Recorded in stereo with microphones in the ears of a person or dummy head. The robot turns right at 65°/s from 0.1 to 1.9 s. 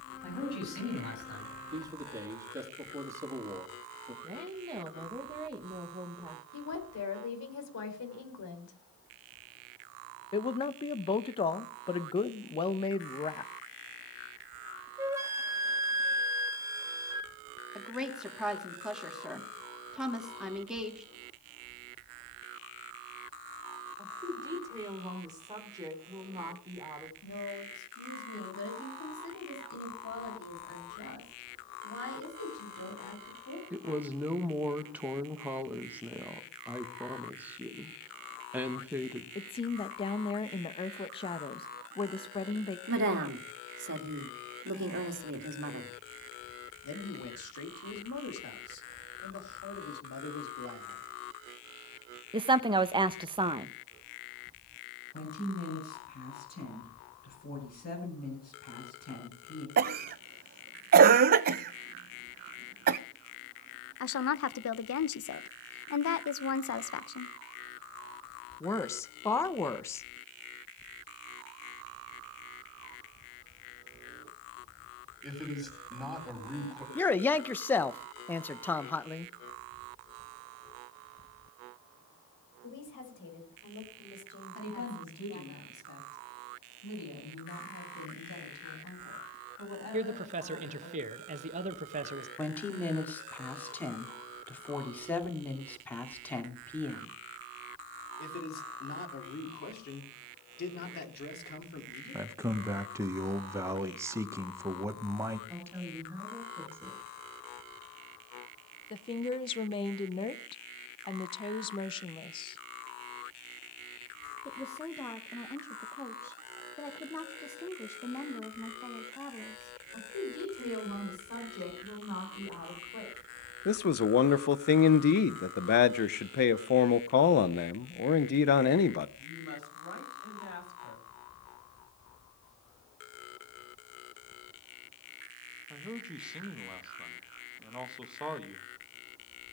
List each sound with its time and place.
0.2 s a man speaking: 10° left, 8.5 m; by 1.5 s 95° left, 8.5 m
1.7 s a man speaking: 30° right (ahead or behind), 2.5 m; by 4.1 s 15° right (ahead or behind), 2.5 m
4.2 s a woman speaking: 20° right (ahead or behind), 1.6 m
6.5 s a woman speaking: 90° left, 4 m
10.3 s a man speaking: 25° left (ahead or behind), 0.8 m
15.0 s a flute: 15° right (ahead or behind), 1.4 m
17.8 s a woman speaking: 5° right (ahead or behind), 2 m
24.0 s a woman speaking: 20° right (ahead or behind), 3 m
27.2 s a woman speaking: 65° left (ahead or behind), 9.5 m
33.7 s a woman speaking: 10° right (ahead or behind), 1.2 m
39.4 s a woman speaking: 25° left (ahead or behind), 0.9 m
42.9 s a woman speaking: 60° right (ahead or behind), 2 m
46.8 s a man speaking: 80° left, 3 m
52.3 s a woman speaking: 25° right (ahead or behind), 0.8 m
55.1 s a woman speaking: 45° left (ahead or behind), 9 m
59.8 s a cough: 50° right (ahead or behind), 0.6 m
64.0 s a woman speaking: 70° left (ahead or behind), 0.8 m
68.6 s a woman speaking: 15° left (ahead or behind), 0.9 m
75.2 s a man speaking: centre (ahead or behind), 3.5 m
77.0 s a man speaking: 10° left (ahead or behind), 0.6 m
82.6 s a woman speaking: 60° left (ahead or behind), 6.5 m
84.5 s a woman speaking: 85° left, 9 m
89.9 s a man speaking: 35° right (ahead or behind), 1.0 m
92.4 s a woman speaking: 10° left (ahead or behind), 2 m
98.2 s a man speaking: 50° left (ahead or behind), 3 m
102.1 s a man speaking: 15° right (ahead or behind), 1.0 m
105.5 s a woman speaking: 15° right (ahead or behind), 3.5 m
108.9 s a woman speaking: 25° left (ahead or behind), 0.9 m
114.5 s a woman speaking: 15° left (ahead or behind), 1.0 m
119.9 s a woman speaking: 85° left, 5 m
123.7 s a man speaking: 50° left (ahead or behind), 0.6 m
129.2 s a woman speaking: 80° left, 7 m
135.7 s a man speaking: 5° right (ahead or behind), 1.4 m